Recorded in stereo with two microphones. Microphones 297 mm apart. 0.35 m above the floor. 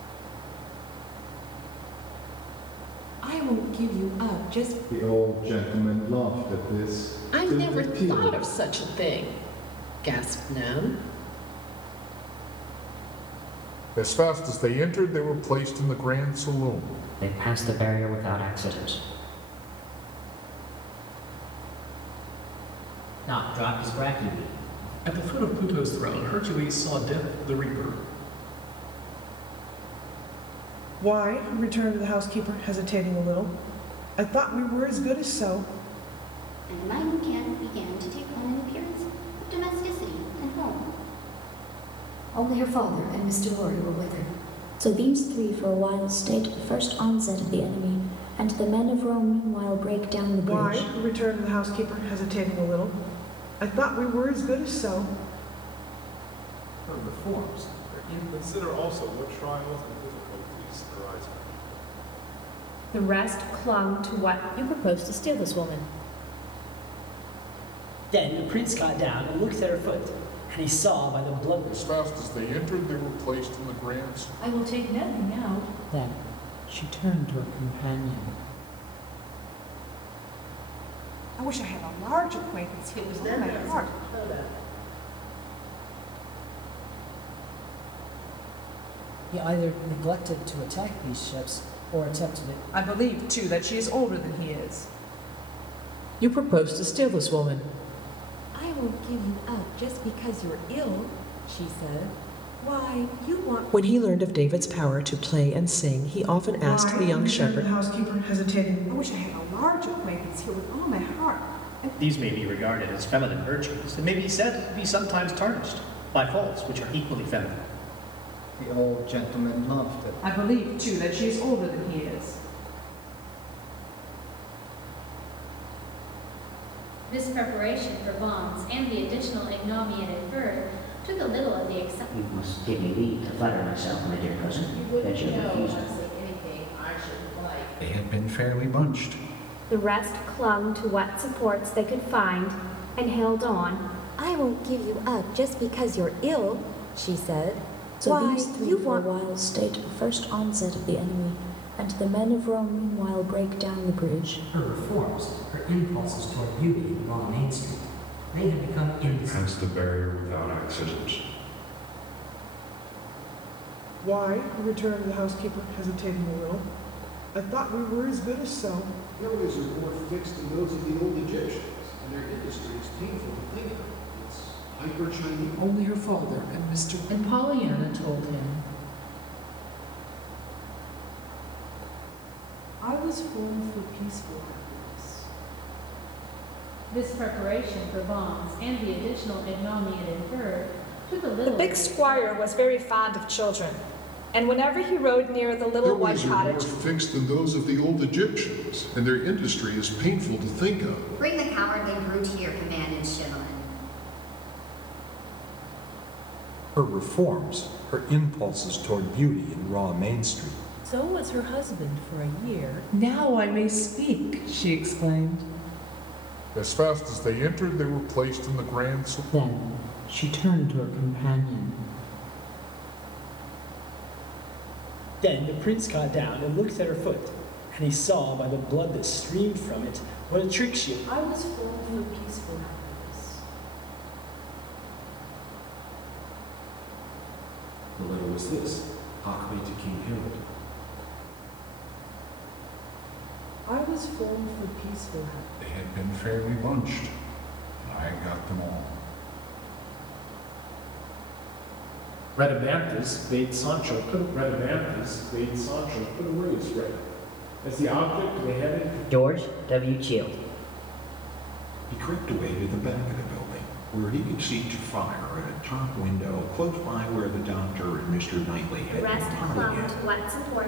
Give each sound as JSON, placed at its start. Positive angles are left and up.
{"t": 3.2, "sound": "a woman speaking", "side_deg": -70, "distance_m": 3.5}
{"t": 4.9, "sound": "a man speaking", "side_deg": -10, "distance_m": 3.5}
{"t": 7.3, "sound": "a woman speaking", "side_deg": 30, "distance_m": 1.5}
{"t": 14.0, "sound": "a man speaking", "side_deg": 10, "distance_m": 0.9}
{"t": 17.2, "sound": "a man speaking", "side_deg": -20, "distance_m": 3.0}
{"t": 23.3, "sound": "a man speaking", "side_deg": 10, "distance_m": 7.5}
{"t": 25.1, "sound": "a man speaking", "side_deg": -40, "distance_m": 3.5}
{"t": 31.0, "sound": "a woman speaking", "side_deg": -25, "distance_m": 1.5}
{"t": 36.7, "sound": "a woman speaking", "side_deg": 30, "distance_m": 4.5}
{"t": 42.3, "sound": "a woman speaking", "side_deg": 10, "distance_m": 3.5}
{"t": 44.8, "sound": "a woman speaking", "side_deg": -20, "distance_m": 3.0}
{"t": 50.4, "sound": "a woman speaking", "side_deg": 5, "distance_m": 1.4}
{"t": 56.9, "sound": "a man speaking", "side_deg": 20, "distance_m": 8.0}
{"t": 58.3, "sound": "a man speaking", "side_deg": -60, "distance_m": 3.5}
{"t": 62.9, "sound": "a woman speaking", "side_deg": 35, "distance_m": 2.5}
{"t": 64.6, "sound": "a woman speaking", "side_deg": 25, "distance_m": 1.1}
{"t": 68.1, "sound": "a man speaking", "side_deg": -45, "distance_m": 2.0}
{"t": 71.7, "sound": "a man speaking", "side_deg": 15, "distance_m": 1.7}
{"t": 74.4, "sound": "a woman speaking", "side_deg": 5, "distance_m": 6.5}
{"t": 75.9, "sound": "a woman speaking", "side_deg": 20, "distance_m": 1.4}
{"t": 81.4, "sound": "a woman speaking", "side_deg": 0, "distance_m": 2.0}
{"t": 83.0, "sound": "a woman speaking", "side_deg": -75, "distance_m": 5.5}
{"t": 89.3, "sound": "a man speaking", "side_deg": -15, "distance_m": 1.5}
{"t": 92.7, "sound": "a woman speaking", "side_deg": 10, "distance_m": 1.4}
{"t": 96.2, "sound": "a woman speaking", "side_deg": -15, "distance_m": 0.9}
{"t": 98.5, "sound": "a woman speaking", "side_deg": 45, "distance_m": 1.1}
{"t": 103.7, "sound": "a woman speaking", "side_deg": 0, "distance_m": 0.8}
{"t": 106.6, "sound": "a woman speaking", "side_deg": 40, "distance_m": 4.5}
{"t": 108.9, "sound": "a woman speaking", "side_deg": -60, "distance_m": 2.5}
{"t": 112.0, "sound": "a man speaking", "side_deg": -30, "distance_m": 3.0}
{"t": 118.6, "sound": "a man speaking", "side_deg": 50, "distance_m": 1.3}
{"t": 120.2, "sound": "a woman speaking", "side_deg": -5, "distance_m": 2.5}
{"t": 127.1, "sound": "a woman speaking", "side_deg": -30, "distance_m": 5.5}
{"t": 132.1, "sound": "a man speaking", "side_deg": 5, "distance_m": 6.0}
{"t": 134.7, "sound": "a woman speaking", "side_deg": 15, "distance_m": 6.5}
{"t": 137.8, "sound": "a man speaking", "side_deg": 45, "distance_m": 1.6}
{"t": 139.7, "sound": "a woman speaking", "side_deg": 5, "distance_m": 1.2}
{"t": 144.2, "sound": "a woman speaking", "side_deg": -10, "distance_m": 0.9}
{"t": 148.0, "sound": "a woman speaking", "side_deg": -15, "distance_m": 1.1}
{"t": 154.5, "sound": "a man speaking", "side_deg": -75, "distance_m": 6.5}
{"t": 159.0, "sound": "a man speaking", "side_deg": 30, "distance_m": 6.0}
{"t": 164.0, "sound": "a woman speaking", "side_deg": -20, "distance_m": 1.3}
{"t": 169.2, "sound": "a man speaking", "side_deg": -25, "distance_m": 5.5}
{"t": 175.6, "sound": "a woman speaking", "side_deg": -60, "distance_m": 2.5}
{"t": 177.1, "sound": "a woman speaking", "side_deg": -45, "distance_m": 2.0}
{"t": 182.8, "sound": "a woman speaking", "side_deg": -65, "distance_m": 3.0}
{"t": 186.9, "sound": "a woman speaking", "side_deg": -5, "distance_m": 3.5}
{"t": 191.5, "sound": "a woman speaking", "side_deg": 20, "distance_m": 1.0}
{"t": 195.8, "sound": "a man speaking", "side_deg": -55, "distance_m": 2.0}
{"t": 201.2, "sound": "a woman speaking", "side_deg": -65, "distance_m": 4.5}
{"t": 206.8, "sound": "a man speaking", "side_deg": -15, "distance_m": 1.2}
{"t": 210.8, "sound": "a woman speaking", "side_deg": -35, "distance_m": 1.2}
{"t": 212.9, "sound": "a woman speaking", "side_deg": -30, "distance_m": 1.5}
{"t": 216.6, "sound": "a man speaking", "side_deg": -10, "distance_m": 1.1}
{"t": 219.3, "sound": "a woman speaking", "side_deg": 20, "distance_m": 1.3}
{"t": 225.2, "sound": "a man speaking", "side_deg": 35, "distance_m": 1.4}
{"t": 231.1, "sound": "a woman speaking", "side_deg": -50, "distance_m": 4.5}
{"t": 238.0, "sound": "a man speaking", "side_deg": -45, "distance_m": 8.0}
{"t": 243.7, "sound": "a woman speaking", "side_deg": -40, "distance_m": 1.2}
{"t": 245.6, "sound": "a man speaking", "side_deg": -40, "distance_m": 2.5}
{"t": 252.4, "sound": "a man speaking", "side_deg": -75, "distance_m": 3.5}
{"t": 254.3, "sound": "a man speaking", "side_deg": -10, "distance_m": 5.0}
{"t": 259.1, "sound": "a man speaking", "side_deg": 20, "distance_m": 1.0}
{"t": 261.9, "sound": "a man speaking", "side_deg": -5, "distance_m": 5.0}
{"t": 268.9, "sound": "a woman speaking", "side_deg": 45, "distance_m": 4.5}